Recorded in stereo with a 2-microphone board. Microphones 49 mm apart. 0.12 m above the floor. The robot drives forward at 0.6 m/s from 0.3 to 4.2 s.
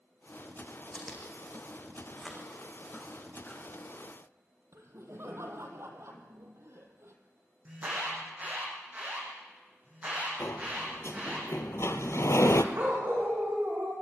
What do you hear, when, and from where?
0.9 s chewing: 10° left (ahead or behind), 4.5 m; by 4.2 s 5° left (ahead or behind), 6.5 m
4.7 s laughter: 60° right (ahead or behind), 3.5 m
7.7 s an alarm: 35° right (ahead or behind), 7.5 m
10.4 s a sliding door: 65° left (ahead or behind), 1.6 m
12.7 s a dog barking: 40° right (ahead or behind), 9.5 m